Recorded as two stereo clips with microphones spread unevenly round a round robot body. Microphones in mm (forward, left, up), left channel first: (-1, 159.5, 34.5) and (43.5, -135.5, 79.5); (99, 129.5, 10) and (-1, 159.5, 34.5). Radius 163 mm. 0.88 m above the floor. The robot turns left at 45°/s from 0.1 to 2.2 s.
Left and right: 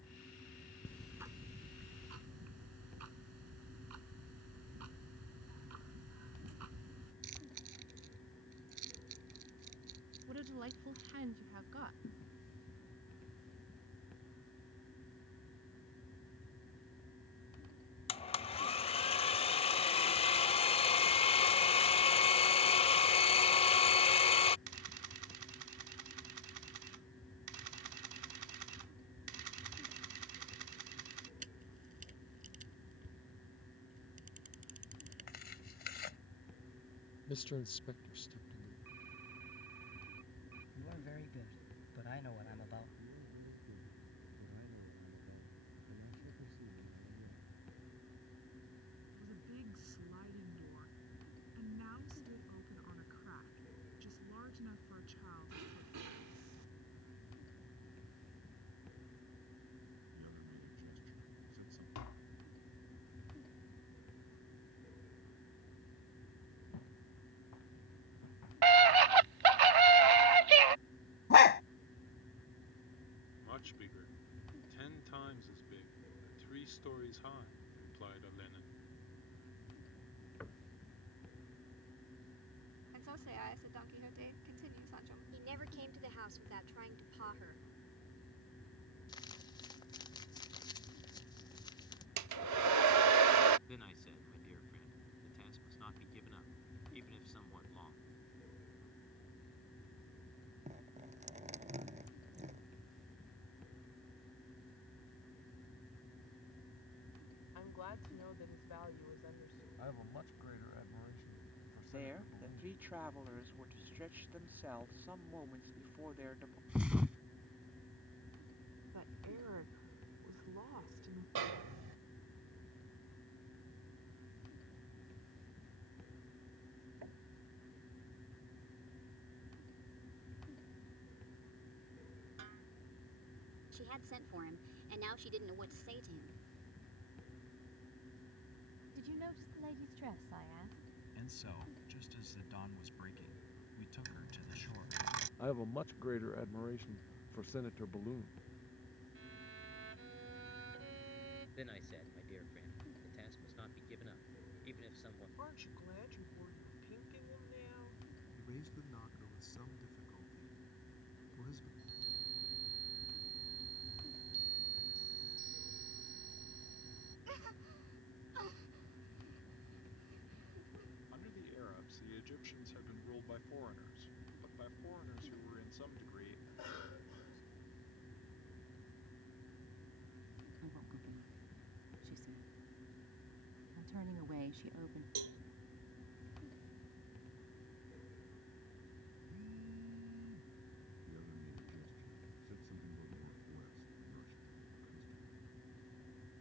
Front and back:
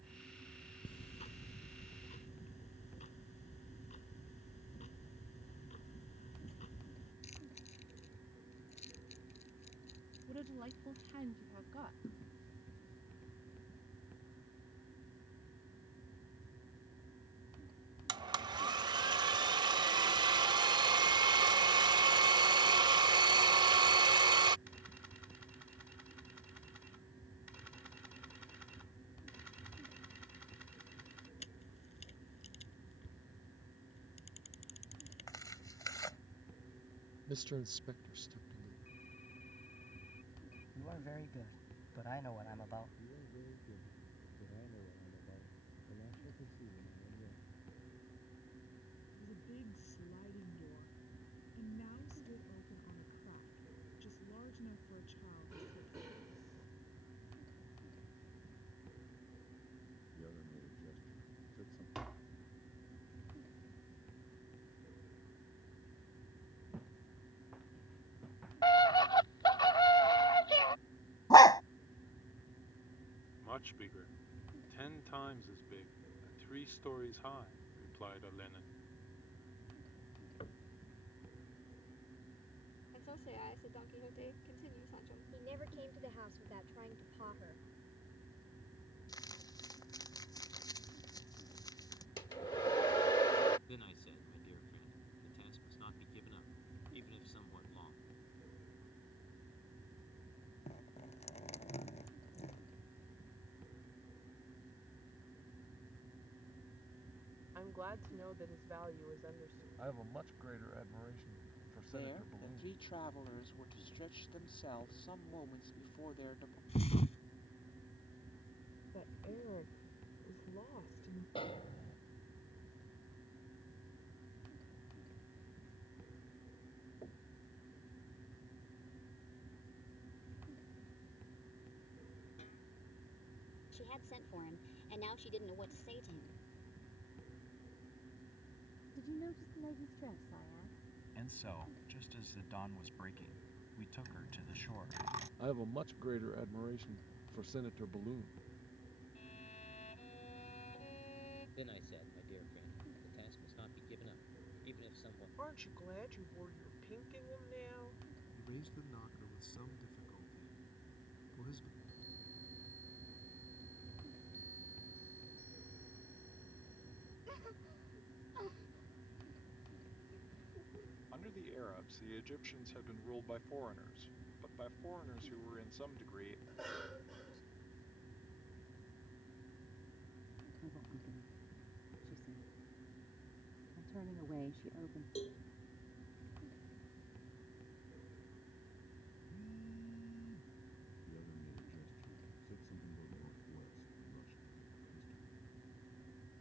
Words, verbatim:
What a delightful hand you have got. Mister Inspector stepped in. You are very good, but I know what I'm about. You are very good, but I know what I'm about. The National Casino in New York. There's a big sliding door, and now slid open on a crack, just large enough for a child to slip through. The other made a gesture, said something. Much bigger, ten times as big, and three stories high, replied Olenin. And so say I, said Don Quixote. Continue, Sancho. He never came to the house without trying to paw her. Then I said, my dear friend, the task must not be given up, even if somewhat long. I'm glad to know that his value is understood. I have a much greater admiration for Senator Balloon. There, the three travelers were to stretch themselves some moments before their departure. But Eric was lost in... She had sent for him, and now she didn't know what to say to him. Did you notice the lady's dress, I asked? And so, just as the dawn was breaking, we took her to the shore. I have a much greater admiration for Senator Balloon. Then I said, my dear friend, the task must not be given up, even if somewhat... Aren't you glad you wore your pink gingham now? He raised the knocker with some difficulty, for his... Under the Arabs, the Egyptians had been ruled by foreigners, but by foreigners who were in some degree... I won't go back, she said. And turning away, she opened... The other made a gesture, said something about northwest, Russia, Mister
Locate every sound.
0.8 s ticking: 15° left; by 7.1 s 45° right
7.2 s chewing: 60° right
10.3 s a woman speaking: 130° right
12.0 s a thud: 35° left
18.1 s a blender: 135° left
24.7 s a camera shutter: 115° right
31.4 s a camera shutter: 15° right
35.3 s tearing paper: 40° left
37.3 s a man speaking: 140° left
38.9 s typing on a keyboard: 60° right
40.8 s a man speaking: 45° left
43.0 s a man speaking: 45° right
49.1 s a woman speaking: 40° right
55.5 s throat clearing: 115° right
60.1 s a man speaking: 110° right
62.0 s tapping: 75° left
66.7 s footsteps: 85° left; by 69.1 s 75° left
68.6 s a scream: 80° right
71.3 s a dog barking: 40° left
73.4 s a man speaking: 55° left
80.4 s knocking: 15° left
82.9 s a woman speaking: 50° right
85.3 s a woman speaking: 130° right
89.1 s crumpling: 25° left
92.2 s a hair dryer: 90° right
93.7 s a man speaking: 10° left
100.7 s dripping: 15° right
107.5 s a woman speaking: 100° left
109.8 s a man speaking: 85° left
111.9 s a woman speaking: 5° left
116.7 s a thud: straight ahead
118.9 s a woman speaking: 50° right
121.3 s a snare drum: 85° right
127.0 s knocking: 85° right
132.4 s a snare drum: 60° right
133.7 s a woman speaking: 35° right
138.9 s a woman speaking: 80° right
141.2 s a man speaking: 60° left
144.1 s a dropped coin: 130° right
145.4 s a man speaking: 165° left
149.2 s a violin: 35° right
151.6 s a man speaking: 10° left
155.4 s a woman speaking: 65° left
158.4 s a man speaking: 20° left
161.8 s a chime: 105° right
167.3 s a gasp: 125° right
171.1 s a man speaking: 60° left
176.5 s a cough: 75° left
180.6 s a woman speaking: 115° right
185.2 s a cowbell: 90° right
189.3 s a phone buzzing: 55° right
191.1 s a man speaking: 30° right